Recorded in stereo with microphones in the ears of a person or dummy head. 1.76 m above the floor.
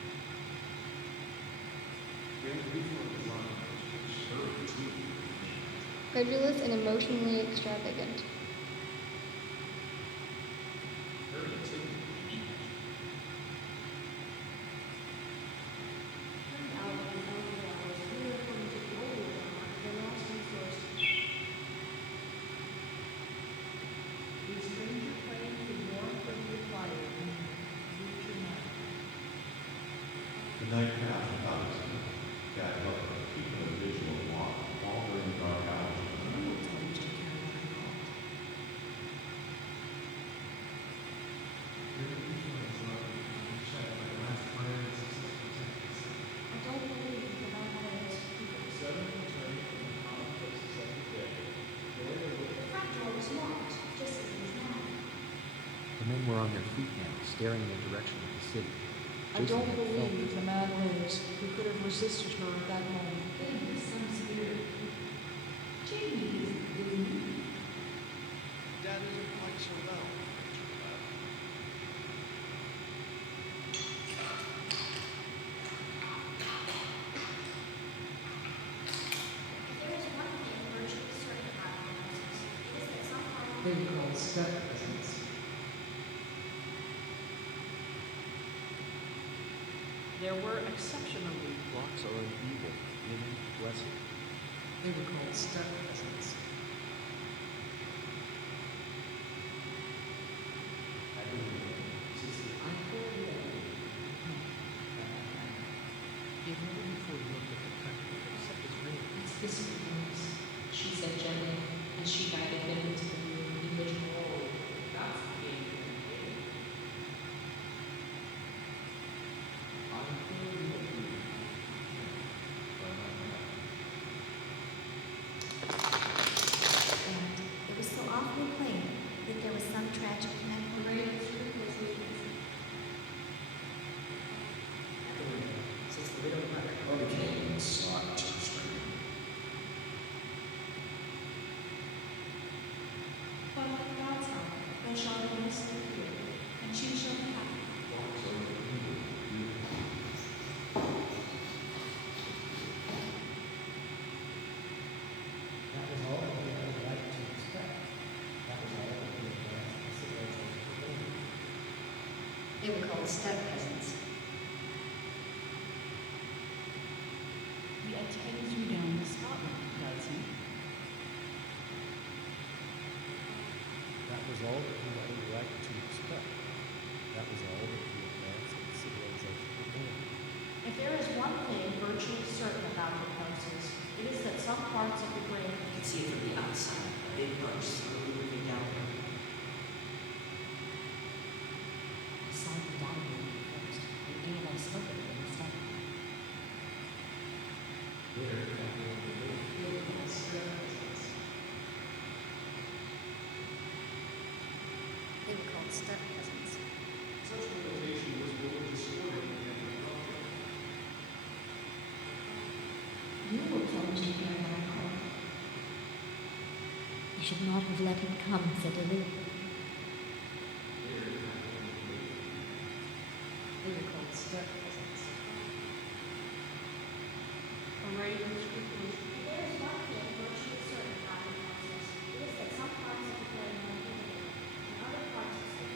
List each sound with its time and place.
2.4 s a man speaking: 5° right (ahead or behind), 4 m
4.3 s a man speaking: 65° right (ahead or behind), 2.5 m
6.1 s a woman speaking: 20° right (ahead or behind), 0.7 m
11.3 s a man speaking: 5° right (ahead or behind), 5.5 m
16.5 s a woman speaking: centre (ahead or behind), 2 m
21.0 s a bird: 5° right (ahead or behind), 2.5 m
24.5 s a woman speaking: 5° left (ahead or behind), 1.3 m
30.6 s a man speaking: 75° left (ahead or behind), 3 m
36.2 s a woman speaking: 65° left (ahead or behind), 1.8 m
42.0 s a man speaking: 15° left (ahead or behind), 4 m
46.5 s a woman speaking: 10° right (ahead or behind), 2.5 m
48.7 s a man speaking: 20° right (ahead or behind), 4.5 m
52.6 s a woman speaking: 20° right (ahead or behind), 4 m
56.0 s a man speaking: 20° right (ahead or behind), 0.5 m
59.3 s a woman speaking: 30° right (ahead or behind), 1.0 m
63.4 s a woman speaking: 30° right (ahead or behind), 6 m
68.8 s a man speaking: 45° left (ahead or behind), 0.8 m
73.7 s footsteps: 50° right (ahead or behind), 2.5 m; by 80.0 s 40° left (ahead or behind), 2 m
79.7 s a woman speaking: 60° left (ahead or behind), 4.5 m
83.6 s a woman speaking: 60° right (ahead or behind), 1.5 m
90.2 s a woman speaking: 5° left (ahead or behind), 1.0 m
91.7 s a man speaking: 45° right (ahead or behind), 0.6 m
94.8 s a woman speaking: 75° right (ahead or behind), 1.1 m
101.2 s a man speaking: 35° left (ahead or behind), 3 m
102.6 s a man speaking: 35° right (ahead or behind), 1.2 m
106.5 s a man speaking: 5° left (ahead or behind), 0.9 m
109.2 s a woman speaking: 40° left (ahead or behind), 2.5 m
114.0 s a woman speaking: 75° left (ahead or behind), 3 m
119.9 s a man speaking: 35° left (ahead or behind), 2.0 m
125.4 s crumpling: 15° right (ahead or behind), 0.7 m
127.1 s a woman speaking: 60° left (ahead or behind), 1.2 m
130.7 s a woman speaking: 65° right (ahead or behind), 5 m
135.1 s a man speaking: 65° left (ahead or behind), 2 m
136.8 s a man speaking: 50° right (ahead or behind), 2.5 m
143.6 s a woman speaking: 65° left (ahead or behind), 3 m
147.8 s a man speaking: 45° left (ahead or behind), 1.5 m
149.6 s running footsteps: 20° left (ahead or behind), 3.5 m; by 153.1 s 40° left (ahead or behind), 6.5 m
155.7 s a man speaking: 25° right (ahead or behind), 1.4 m
162.6 s a woman speaking: 5° left (ahead or behind), 3.5 m
167.8 s a woman speaking: 25° right (ahead or behind), 1.2 m
174.1 s a man speaking: 35° right (ahead or behind), 0.5 m
180.6 s a woman speaking: 45° left (ahead or behind), 1.9 m
185.7 s a man speaking: 70° left (ahead or behind), 4.5 m
192.2 s a woman speaking: 15° right (ahead or behind), 1.5 m
198.1 s a man speaking: 35° right (ahead or behind), 4 m
199.6 s a woman speaking: 65° left (ahead or behind), 3.5 m
205.3 s a woman speaking: 55° right (ahead or behind), 0.8 m
207.2 s a man speaking: 80° right, 4 m
213.2 s a woman speaking: 5° left (ahead or behind), 2 m
217.2 s a woman speaking: 30° left (ahead or behind), 0.6 m
220.8 s a man speaking: 45° right (ahead or behind), 5.5 m
223.6 s a woman speaking: 30° right (ahead or behind), 1.4 m
227.8 s a woman speaking: 10° right (ahead or behind), 1.4 m
229.1 s a woman speaking: 25° right (ahead or behind), 1.5 m